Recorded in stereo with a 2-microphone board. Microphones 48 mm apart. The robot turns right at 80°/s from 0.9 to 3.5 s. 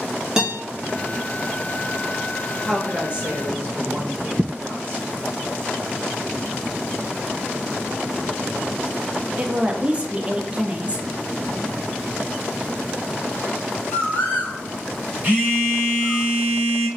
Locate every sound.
0.4 s a guitar: 10° right (ahead or behind), 1.2 m
2.6 s a woman speaking: 170° left, 1.1 m; by 5.0 s 120° right, 1.1 m
9.4 s a woman speaking: 25° right (ahead or behind), 0.5 m
13.9 s a bird: 55° left (ahead or behind), 1.5 m
15.2 s a phone buzzing: 30° right (ahead or behind), 2 m